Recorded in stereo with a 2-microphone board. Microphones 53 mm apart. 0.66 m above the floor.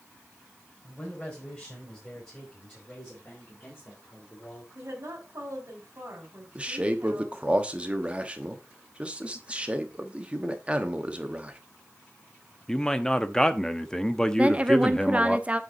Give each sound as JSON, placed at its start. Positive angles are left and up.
{"t": 0.8, "sound": "a man speaking", "side_deg": 25, "distance_m": 4.0}
{"t": 4.8, "sound": "a woman speaking", "side_deg": -65, "distance_m": 2.5}
{"t": 6.5, "sound": "a man speaking", "side_deg": -25, "distance_m": 1.0}
{"t": 12.7, "sound": "a man speaking", "side_deg": 10, "distance_m": 0.6}
{"t": 14.4, "sound": "a woman speaking", "side_deg": -25, "distance_m": 0.6}